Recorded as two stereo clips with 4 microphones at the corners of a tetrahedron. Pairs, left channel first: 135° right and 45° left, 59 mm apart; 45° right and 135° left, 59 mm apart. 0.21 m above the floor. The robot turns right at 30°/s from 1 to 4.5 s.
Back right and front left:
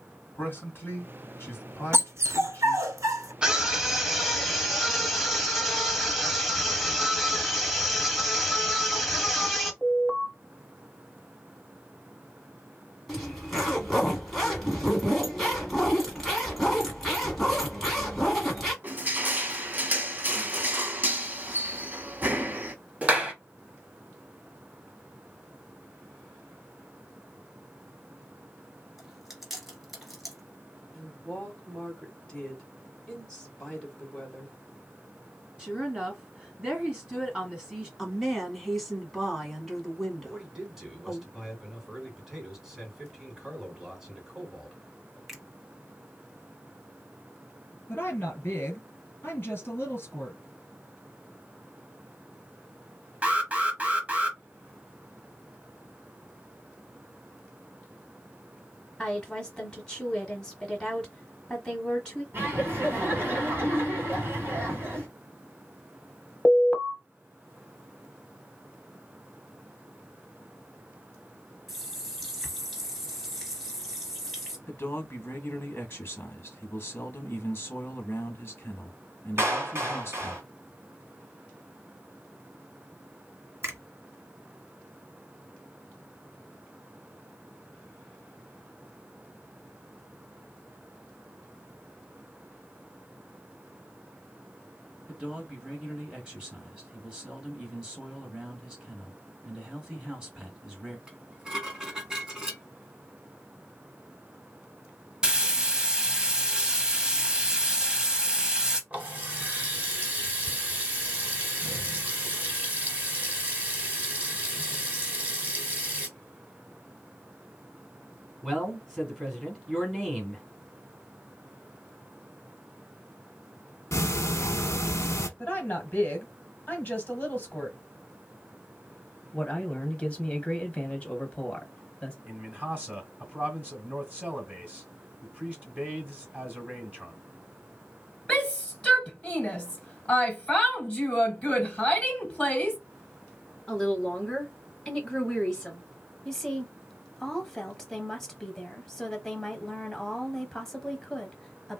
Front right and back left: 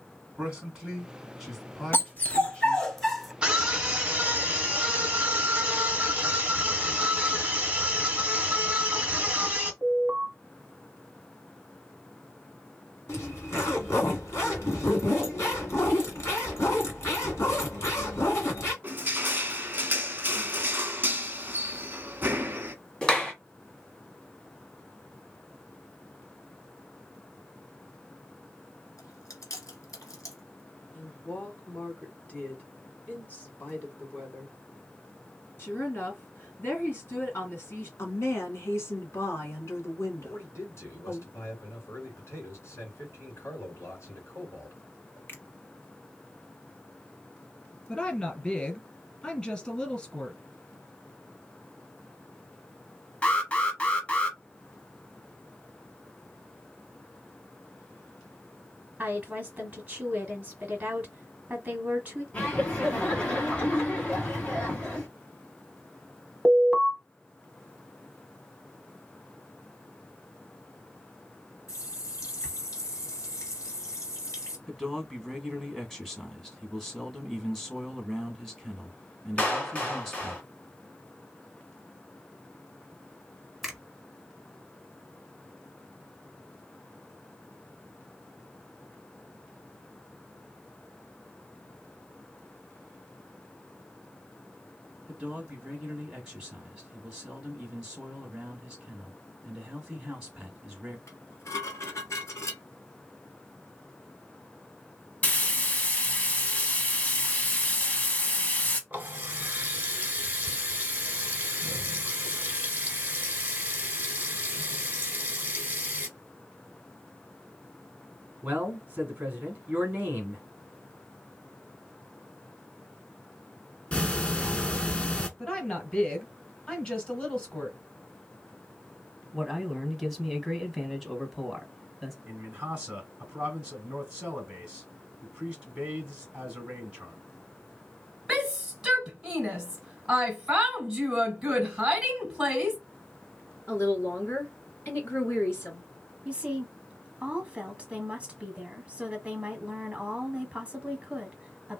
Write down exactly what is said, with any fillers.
Recently, she's piped walk Margaret did, in spite of the weather. Sure enough, there he stood on the seashore. A man hastened by under the window. What he did do was oh. to buy up enough early potatoes to send fifteen carload lots into Cobalt. But I'm not big. I'm just a little squirt. I advised them to chew it and spit it out, but they were too... A dog be regularly exercised. He will seldom even soil around his kennel, and a healthy hospital. A dog be regularly exercised. He will seldom even soil around his kennel, and a healthy house pet is rare. Well, said the president, your name. But I'm not big. I'm just a little squirt. What I learned gives me a great advantage over Pilar. That's in Minhasa, a province of North Celebes, the priest bathes as a rain charm. Mister Penis, I found you a good hiding place. A little longer, and it grew wearisome. You see, all felt they must be there so that they might learn all they possibly could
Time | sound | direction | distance
0.3 | a man speaking | 160° right | 2.0 m
1.9 | a dog barking | 5° left | 1.0 m
3.4 | a scream | 95° left | 1.1 m
9.8 | an alarm | 135° left | 1.0 m
13.1 | a zipper | 50° right | 2 m
18.8 | crushing | 95° left | 0.6 m
23.0 | a clap | 15° left | 1.1 m
29.0 | chewing | 40° right | 1.9 m
30.9 | a woman speaking | 65° right | 1.5 m
35.6 | a woman speaking | 15° right | 2 m
38.0 | a woman speaking | 45° right | 1.6 m
40.2 | a man speaking | 35° right | 1.9 m
45.3 | a finger snap | 45° right | 0.9 m
47.9 | a woman speaking | 115° right | 2.0 m
53.2 | an alarm | 10° left | 0.9 m
59.0 | a woman speaking | 145° left | 1.3 m
62.3 | laughter | 15° left | 1.8 m
66.5 | an alarm | 135° right | 0.7 m
71.7 | a running tap | 45° right | 1.7 m
74.7 | a man speaking | 125° right | 1.2 m
79.4 | a clap | 15° left | 1.6 m
83.6 | a finger snap | 50° left | 1.4 m
95.1 | a man speaking | 90° left | 1.2 m
101.1 | dishes clattering | 30° right | 1.4 m
105.2 | frying | 15° right | 0.9 m
108.9 | a running tap | 90° left | 1.1 m
118.4 | a man speaking | 135° left | 1.7 m
123.9 | ticking | 115° right | 0.6 m
125.4 | a woman speaking | 100° right | 1.8 m
129.3 | a man speaking | 135° right | 1.0 m
132.2 | a man speaking | 80° left | 1.4 m
138.3 | a shout | 170° right | 1.0 m
143.7 | a woman speaking | 40° right | 1.9 m
146.2 | a woman speaking | 150° left | 1.0 m